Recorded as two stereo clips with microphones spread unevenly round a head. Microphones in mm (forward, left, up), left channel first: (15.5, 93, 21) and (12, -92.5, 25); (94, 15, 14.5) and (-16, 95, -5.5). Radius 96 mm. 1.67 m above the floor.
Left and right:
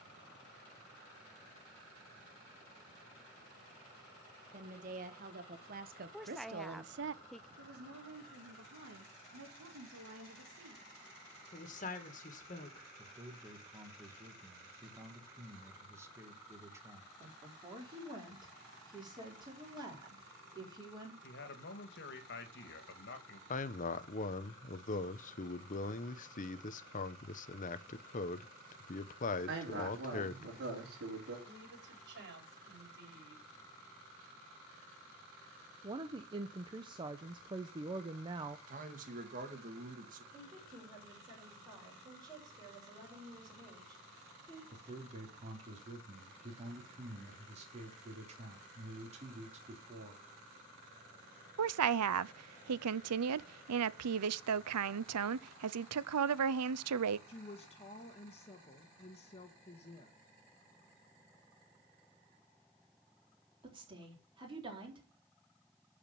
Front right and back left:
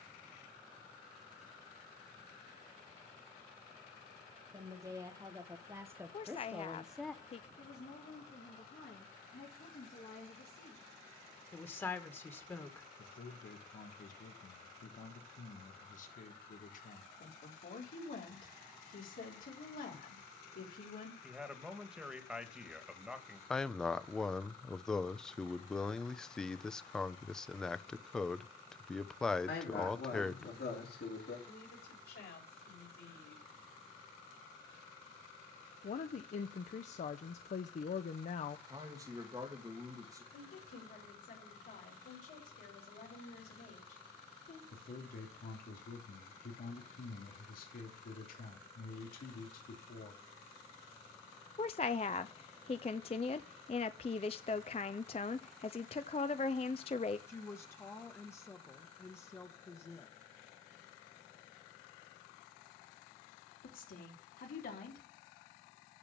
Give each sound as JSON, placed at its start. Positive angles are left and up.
{"t": 4.5, "sound": "a woman speaking", "azimuth_deg": -140, "distance_m": 2.0}
{"t": 6.1, "sound": "a woman speaking", "azimuth_deg": 0, "distance_m": 0.7}
{"t": 7.6, "sound": "a woman speaking", "azimuth_deg": -75, "distance_m": 2.0}
{"t": 11.5, "sound": "a woman speaking", "azimuth_deg": 40, "distance_m": 2.0}
{"t": 13.0, "sound": "a man speaking", "azimuth_deg": -15, "distance_m": 2.0}
{"t": 17.2, "sound": "a woman speaking", "azimuth_deg": -25, "distance_m": 4.5}
{"t": 21.2, "sound": "a man speaking", "azimuth_deg": 60, "distance_m": 2.0}
{"t": 23.5, "sound": "a man speaking", "azimuth_deg": 45, "distance_m": 0.8}
{"t": 29.5, "sound": "a man speaking", "azimuth_deg": -60, "distance_m": 3.5}
{"t": 31.5, "sound": "a woman speaking", "azimuth_deg": -60, "distance_m": 4.5}
{"t": 35.8, "sound": "a woman speaking", "azimuth_deg": -30, "distance_m": 0.7}
{"t": 38.7, "sound": "a man speaking", "azimuth_deg": -140, "distance_m": 2.0}
{"t": 40.3, "sound": "a woman speaking", "azimuth_deg": -20, "distance_m": 6.5}
{"t": 44.7, "sound": "a man speaking", "azimuth_deg": -35, "distance_m": 3.0}
{"t": 51.6, "sound": "a woman speaking", "azimuth_deg": -95, "distance_m": 0.5}
{"t": 57.3, "sound": "a woman speaking", "azimuth_deg": 30, "distance_m": 1.5}
{"t": 63.6, "sound": "a woman speaking", "azimuth_deg": -25, "distance_m": 4.0}